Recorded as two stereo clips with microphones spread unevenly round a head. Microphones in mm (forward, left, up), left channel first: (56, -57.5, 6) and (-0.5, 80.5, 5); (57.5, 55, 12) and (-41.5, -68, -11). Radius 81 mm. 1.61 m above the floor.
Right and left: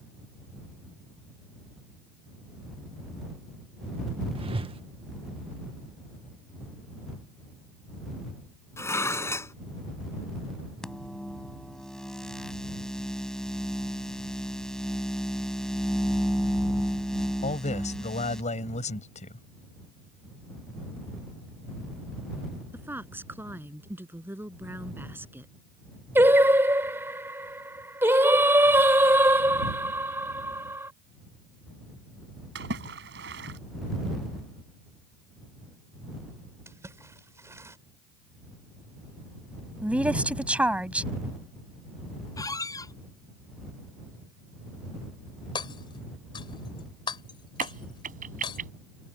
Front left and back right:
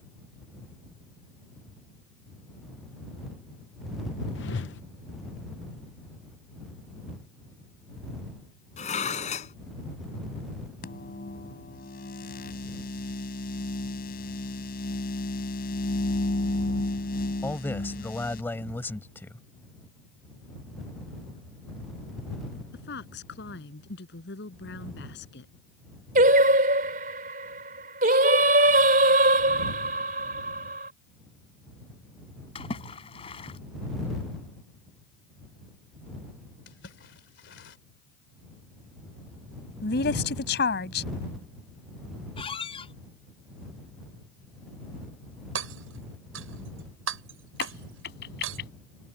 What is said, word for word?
All this the lad lay and listened to. The fox climbed into the little brown basket. Lead us to the charge.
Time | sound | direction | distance
4.3 | a whoosh | 55° left | ?
8.8 | dishes clattering | 5° left | ?
10.8 | a microwave | 20° left | ?
17.4 | a man speaking | 25° right | ?
22.7 | a woman speaking | 35° left | ?
26.1 | singing | 170° right | ?
32.5 | a splash | 110° left | ?
36.7 | a splash | 40° left | ?
39.8 | a woman speaking | 30° left | ?
42.4 | a squeak | straight ahead | ?
45.5 | hammering | 135° right | ?
47.6 | a crack | 75° left | ?